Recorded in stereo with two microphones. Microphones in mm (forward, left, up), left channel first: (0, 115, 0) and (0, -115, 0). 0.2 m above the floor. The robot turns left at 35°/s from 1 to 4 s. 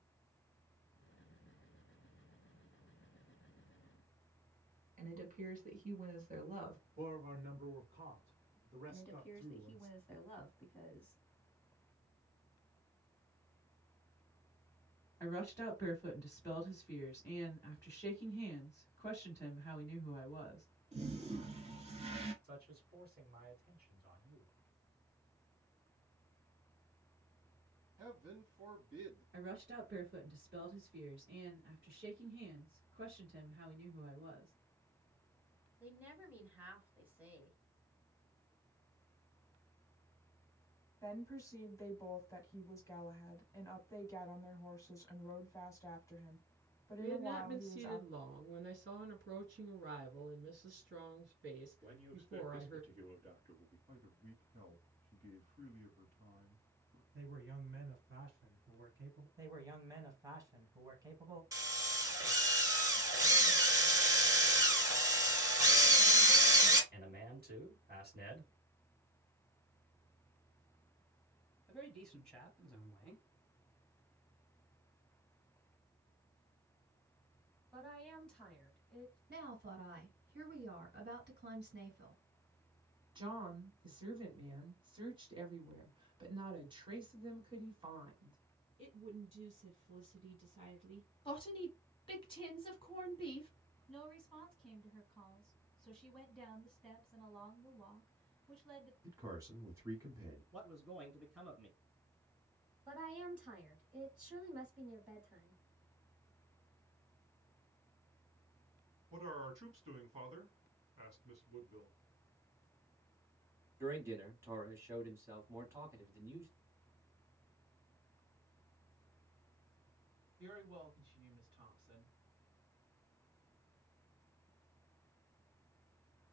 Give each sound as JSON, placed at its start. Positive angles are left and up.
{"t": 5.0, "sound": "a woman speaking", "side_deg": -35, "distance_m": 1.5}
{"t": 7.0, "sound": "a man speaking", "side_deg": -45, "distance_m": 1.4}
{"t": 8.9, "sound": "a woman speaking", "side_deg": 5, "distance_m": 1.5}
{"t": 15.2, "sound": "a woman speaking", "side_deg": 15, "distance_m": 1.0}
{"t": 20.9, "sound": "a toilet flushing", "side_deg": -30, "distance_m": 0.8}
{"t": 22.4, "sound": "a man speaking", "side_deg": -45, "distance_m": 2.0}
{"t": 28.0, "sound": "a man speaking", "side_deg": -20, "distance_m": 1.8}
{"t": 29.3, "sound": "a woman speaking", "side_deg": -55, "distance_m": 1.5}
{"t": 35.8, "sound": "a woman speaking", "side_deg": -10, "distance_m": 1.0}
{"t": 41.0, "sound": "a woman speaking", "side_deg": 15, "distance_m": 1.1}
{"t": 47.0, "sound": "a woman speaking", "side_deg": -45, "distance_m": 2.5}
{"t": 51.8, "sound": "a man speaking", "side_deg": -30, "distance_m": 1.3}
{"t": 53.9, "sound": "a man speaking", "side_deg": -30, "distance_m": 1.6}
{"t": 57.1, "sound": "a man speaking", "side_deg": -60, "distance_m": 2.0}
{"t": 59.4, "sound": "a man speaking", "side_deg": -15, "distance_m": 1.1}
{"t": 61.5, "sound": "a drill", "side_deg": -15, "distance_m": 1.1}
{"t": 66.9, "sound": "a man speaking", "side_deg": -45, "distance_m": 2.0}
{"t": 71.7, "sound": "a man speaking", "side_deg": 5, "distance_m": 1.0}
{"t": 77.7, "sound": "a woman speaking", "side_deg": 5, "distance_m": 1.2}
{"t": 79.3, "sound": "a woman speaking", "side_deg": -45, "distance_m": 2.5}
{"t": 83.2, "sound": "a woman speaking", "side_deg": -20, "distance_m": 1.5}
{"t": 88.8, "sound": "a woman speaking", "side_deg": -30, "distance_m": 1.9}
{"t": 91.2, "sound": "a woman speaking", "side_deg": 20, "distance_m": 1.0}
{"t": 93.9, "sound": "a woman speaking", "side_deg": 0, "distance_m": 1.9}
{"t": 99.0, "sound": "a man speaking", "side_deg": -15, "distance_m": 1.3}
{"t": 100.5, "sound": "a man speaking", "side_deg": -5, "distance_m": 1.2}
{"t": 102.9, "sound": "a woman speaking", "side_deg": -5, "distance_m": 1.3}
{"t": 109.1, "sound": "a man speaking", "side_deg": -30, "distance_m": 1.8}
{"t": 113.8, "sound": "a man speaking", "side_deg": -10, "distance_m": 1.3}
{"t": 120.4, "sound": "a woman speaking", "side_deg": -20, "distance_m": 1.4}